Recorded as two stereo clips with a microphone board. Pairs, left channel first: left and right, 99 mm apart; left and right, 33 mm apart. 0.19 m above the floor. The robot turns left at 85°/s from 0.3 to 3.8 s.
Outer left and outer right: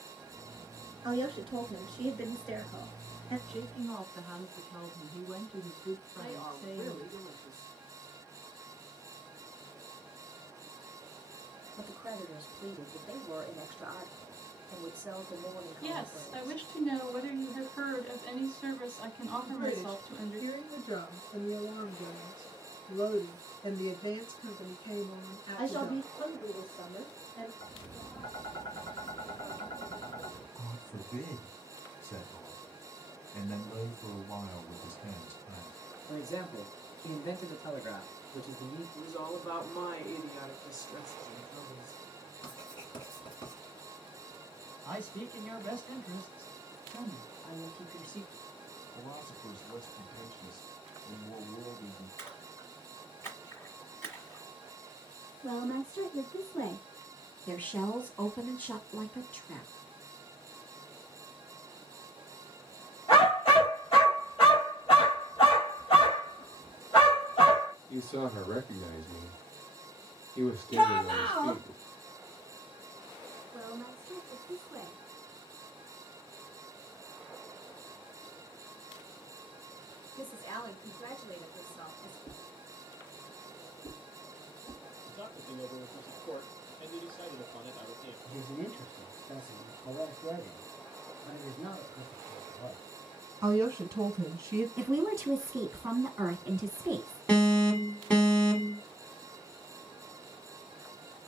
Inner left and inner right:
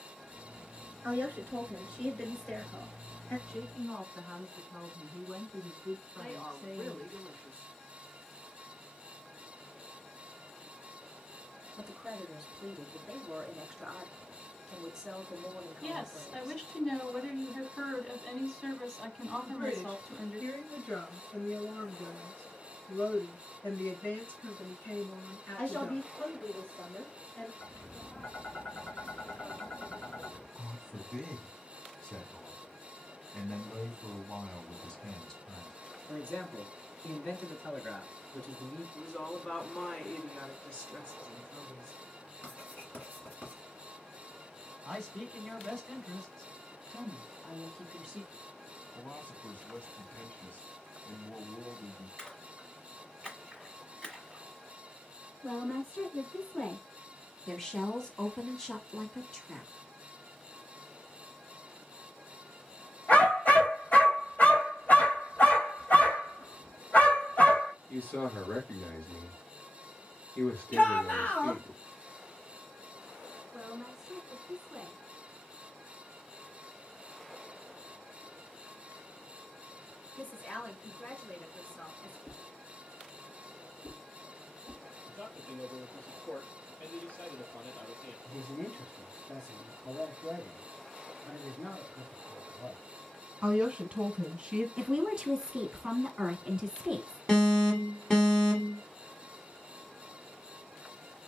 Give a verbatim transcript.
Alyosha told him she had been hysterical. Shaking off the hands that held him, he went to his good friend, saying, really delicious. But the creditors pleaded that they were an extra item and would sell the morning conference. Yes, I wish to know whether you have heard of any service I can offer British, myself to under. Hearing the drums and the alarm guns loaded, and the advance company came on at I the shall dump. Be hungry this summer, and God forbid, said Bob, and then lay for a while with his hands clasped. For example, he invented the telegraph, which is the new. It was all about my idiotic distresses and troubles. I speak in your best interests. Tell me, I will keep your secret. Philosophers less contentious and more worldly. Well, Master, look this way. Their shells open and shut like a trap. He saw her recognize me. He was standing on his feet. Well, Master, look this way. Missus Allen congratulated herself as Socrates over with his court, and we decided upon it out of hand. It is an interesting specimen of poetic writing, but it is not a perfect work of art. Alyosha told him she had... If we were to escape from the Earth into space...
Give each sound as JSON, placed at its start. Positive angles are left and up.
{"t": 1.0, "sound": "a woman speaking", "azimuth_deg": -50, "distance_m": 2.0}
{"t": 3.5, "sound": "a woman speaking", "side_deg": -5, "distance_m": 1.6}
{"t": 6.2, "sound": "a woman speaking", "side_deg": 40, "distance_m": 2.0}
{"t": 11.8, "sound": "a woman speaking", "side_deg": -15, "distance_m": 1.3}
{"t": 15.8, "sound": "a woman speaking", "side_deg": 15, "distance_m": 1.4}
{"t": 19.4, "sound": "a woman speaking", "side_deg": 50, "distance_m": 3.0}
{"t": 25.6, "sound": "a woman speaking", "side_deg": 40, "distance_m": 2.0}
{"t": 27.6, "sound": "tapping", "side_deg": 50, "distance_m": 1.7}
{"t": 30.6, "sound": "a man speaking", "side_deg": 20, "distance_m": 1.2}
{"t": 36.1, "sound": "a man speaking", "side_deg": 35, "distance_m": 1.9}
{"t": 38.9, "sound": "a woman speaking", "side_deg": 40, "distance_m": 1.9}
{"t": 42.4, "sound": "writing", "side_deg": 55, "distance_m": 1.9}
{"t": 44.8, "sound": "a man speaking", "side_deg": 20, "distance_m": 1.6}
{"t": 46.9, "sound": "a woman speaking", "side_deg": 10, "distance_m": 1.0}
{"t": 49.0, "sound": "a man speaking", "side_deg": 60, "distance_m": 3.0}
{"t": 52.2, "sound": "a splash", "side_deg": 25, "distance_m": 1.4}
{"t": 55.4, "sound": "a woman speaking", "side_deg": 40, "distance_m": 1.6}
{"t": 57.5, "sound": "a woman speaking", "side_deg": 20, "distance_m": 1.0}
{"t": 63.1, "sound": "a dog barking", "side_deg": 75, "distance_m": 1.8}
{"t": 67.9, "sound": "a man speaking", "side_deg": 60, "distance_m": 2.0}
{"t": 70.7, "sound": "a shout", "side_deg": 65, "distance_m": 2.5}
{"t": 73.5, "sound": "a woman speaking", "side_deg": -10, "distance_m": 1.6}
{"t": 80.2, "sound": "a woman speaking", "side_deg": 50, "distance_m": 2.5}
{"t": 82.3, "sound": "a whoosh", "side_deg": 60, "distance_m": 1.1}
{"t": 85.1, "sound": "a man speaking", "side_deg": 60, "distance_m": 2.5}
{"t": 88.2, "sound": "a man speaking", "side_deg": 15, "distance_m": 1.5}
{"t": 93.4, "sound": "a woman speaking", "side_deg": -35, "distance_m": 1.2}
{"t": 94.8, "sound": "a woman speaking", "side_deg": -25, "distance_m": 1.3}
{"t": 97.3, "sound": "an alarm", "side_deg": 10, "distance_m": 1.0}